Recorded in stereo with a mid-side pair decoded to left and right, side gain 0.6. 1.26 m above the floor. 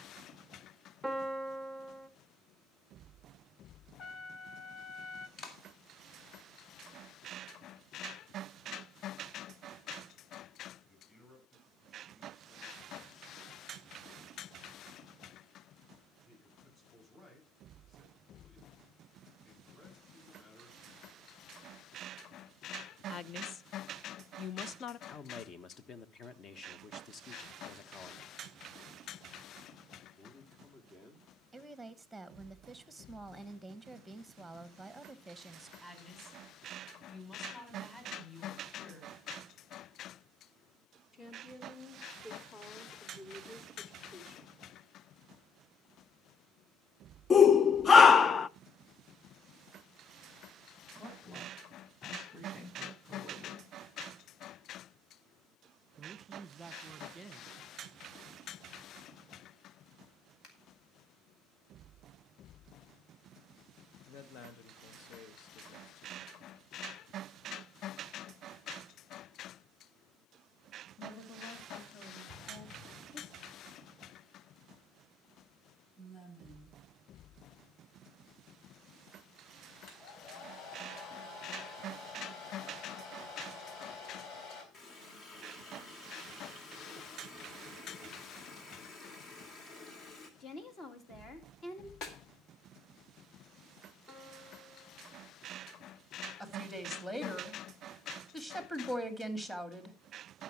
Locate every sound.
1.0 s a piano: straight ahead, 0.9 m
4.0 s a trumpet: 45° left, 1.1 m
5.4 s a clap: 45° left, 2 m
10.9 s a man speaking: 10° left, 6 m
16.2 s a man speaking: 25° left, 9 m
23.1 s a woman speaking: 45° left, 0.6 m
25.1 s a man speaking: 40° left, 1.3 m
30.2 s a man speaking: 45° left, 3 m
31.5 s a woman speaking: 10° right, 1.1 m
35.8 s a woman speaking: 15° left, 5 m
41.1 s a woman speaking: 25° left, 2.5 m
47.3 s a shout: 30° left, 0.5 m
51.0 s a woman speaking: 25° left, 9.5 m
56.0 s a woman speaking: 30° right, 0.9 m
60.4 s a finger snap: 65° left, 3.5 m
64.1 s a man speaking: 65° left, 1.2 m
71.0 s a woman speaking: 55° left, 3 m
72.3 s an explosion: 35° left, 6.5 m
76.0 s a woman speaking: 15° left, 9.5 m
79.8 s a hair dryer: 55° left, 4 m
84.7 s a running tap: 45° left, 2.5 m
90.4 s a woman speaking: 40° left, 3 m
92.0 s a snare drum: 55° left, 2 m
94.1 s a piano: 40° left, 3 m
96.4 s a woman speaking: 10° left, 2.5 m